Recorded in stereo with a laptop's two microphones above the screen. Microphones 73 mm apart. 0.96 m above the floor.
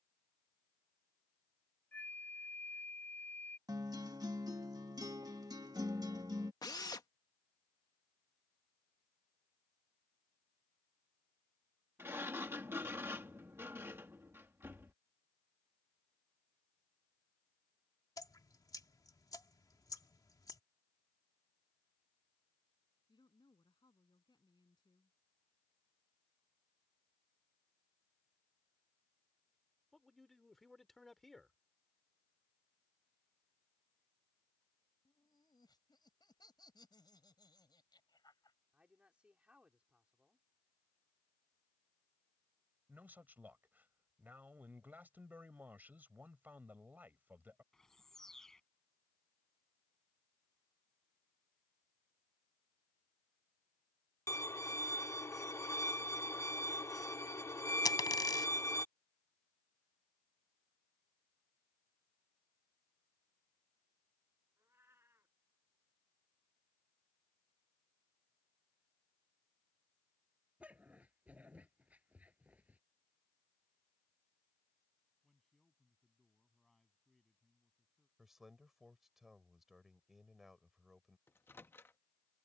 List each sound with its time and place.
1.9 s a flute: 25° left (ahead or behind)
3.7 s a guitar: 60° right (ahead or behind)
6.6 s a drill: 65° left (ahead or behind)
12.0 s a sliding door: 30° right (ahead or behind)
18.2 s dripping: 55° left (ahead or behind)
23.1 s a woman speaking: 85° left
29.9 s a man speaking: centre (ahead or behind)
35.0 s laughter: 75° left (ahead or behind)
38.7 s a man speaking: 15° right (ahead or behind)
42.9 s a man speaking: 25° right (ahead or behind)
47.7 s a bird: 5° left (ahead or behind)
54.3 s a violin: 40° left (ahead or behind)
57.9 s a dropped coin: 65° left (ahead or behind)
64.6 s a cat meowing: 35° right (ahead or behind)
70.6 s a dog barking: 20° right (ahead or behind)
75.2 s a man speaking: 5° left (ahead or behind)
78.2 s a man speaking: 5° right (ahead or behind)
81.3 s a microwave: 30° left (ahead or behind)